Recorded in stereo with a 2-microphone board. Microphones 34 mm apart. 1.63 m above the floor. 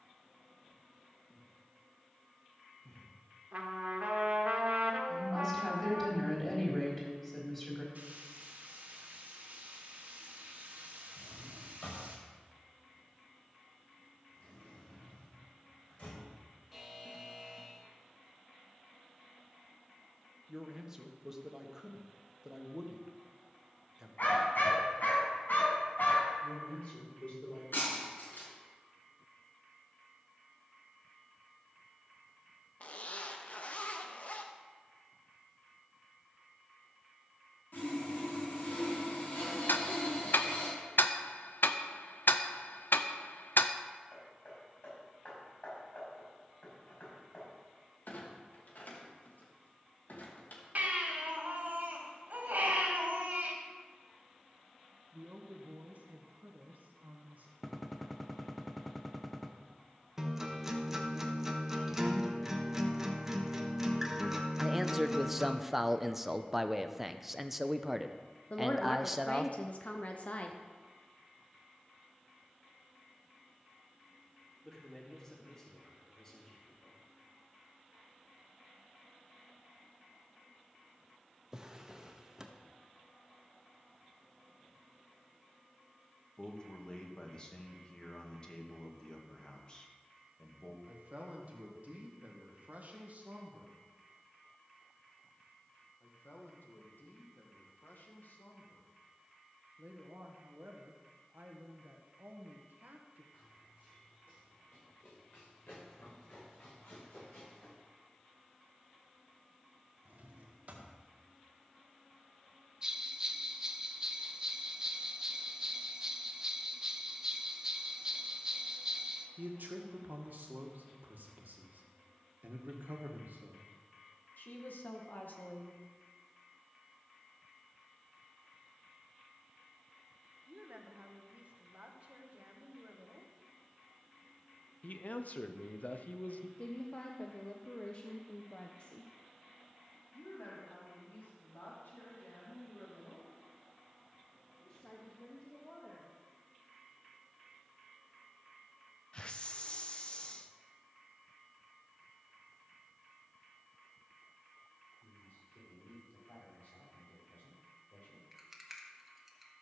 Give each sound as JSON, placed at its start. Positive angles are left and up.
{"t": 1.3, "sound": "laughter", "side_deg": 85, "distance_m": 2.5}
{"t": 3.5, "sound": "a trumpet", "side_deg": -50, "distance_m": 1.6}
{"t": 5.1, "sound": "a woman speaking", "side_deg": 15, "distance_m": 3.5}
{"t": 8.0, "sound": "frying", "side_deg": -60, "distance_m": 2.0}
{"t": 11.2, "sound": "a drawer", "side_deg": 45, "distance_m": 5.0}
{"t": 16.7, "sound": "a buzzer", "side_deg": -5, "distance_m": 1.5}
{"t": 20.5, "sound": "a man speaking", "side_deg": -15, "distance_m": 1.4}
{"t": 24.2, "sound": "a dog barking", "side_deg": 60, "distance_m": 3.0}
{"t": 26.4, "sound": "a man speaking", "side_deg": 45, "distance_m": 5.0}
{"t": 27.7, "sound": "breaking glass", "side_deg": 70, "distance_m": 4.0}
{"t": 32.8, "sound": "a zipper", "side_deg": 50, "distance_m": 1.1}
{"t": 37.7, "sound": "sawing", "side_deg": 70, "distance_m": 4.5}
{"t": 39.7, "sound": "ticking", "side_deg": 85, "distance_m": 0.6}
{"t": 44.1, "sound": "hammering", "side_deg": 50, "distance_m": 4.5}
{"t": 48.1, "sound": "a clunk", "side_deg": 60, "distance_m": 2.0}
{"t": 50.8, "sound": "a baby crying", "side_deg": -60, "distance_m": 2.5}
{"t": 55.1, "sound": "a woman speaking", "side_deg": -60, "distance_m": 1.4}
{"t": 57.6, "sound": "a gunshot", "side_deg": 5, "distance_m": 0.8}
{"t": 60.2, "sound": "a guitar", "side_deg": -15, "distance_m": 1.1}
{"t": 64.6, "sound": "a man speaking", "side_deg": -5, "distance_m": 0.6}
{"t": 68.5, "sound": "a woman speaking", "side_deg": 45, "distance_m": 0.8}
{"t": 74.6, "sound": "a man speaking", "side_deg": 15, "distance_m": 3.5}
{"t": 81.5, "sound": "a drawer", "side_deg": -20, "distance_m": 0.9}
{"t": 86.4, "sound": "a man speaking", "side_deg": 30, "distance_m": 1.8}
{"t": 90.9, "sound": "a man speaking", "side_deg": -55, "distance_m": 1.9}
{"t": 96.0, "sound": "a man speaking", "side_deg": 70, "distance_m": 2.0}
{"t": 99.8, "sound": "a woman speaking", "side_deg": -70, "distance_m": 1.5}
{"t": 103.3, "sound": "running footsteps", "side_deg": 70, "distance_m": 5.0}
{"t": 110.0, "sound": "a drawer", "side_deg": -55, "distance_m": 1.9}
{"t": 112.8, "sound": "a bell", "side_deg": -20, "distance_m": 0.9}
{"t": 119.4, "sound": "a man speaking", "side_deg": -70, "distance_m": 1.6}
{"t": 124.4, "sound": "a woman speaking", "side_deg": 70, "distance_m": 1.8}
{"t": 130.5, "sound": "a woman speaking", "side_deg": -50, "distance_m": 1.5}
{"t": 134.8, "sound": "a man speaking", "side_deg": 50, "distance_m": 0.8}
{"t": 136.6, "sound": "a woman speaking", "side_deg": 35, "distance_m": 0.8}
{"t": 140.1, "sound": "a woman speaking", "side_deg": 80, "distance_m": 4.0}
{"t": 144.6, "sound": "a woman speaking", "side_deg": 30, "distance_m": 1.7}
{"t": 149.1, "sound": "a hiss", "side_deg": 35, "distance_m": 0.8}
{"t": 155.0, "sound": "a man speaking", "side_deg": 70, "distance_m": 4.5}
{"t": 158.3, "sound": "a rattle", "side_deg": -5, "distance_m": 1.7}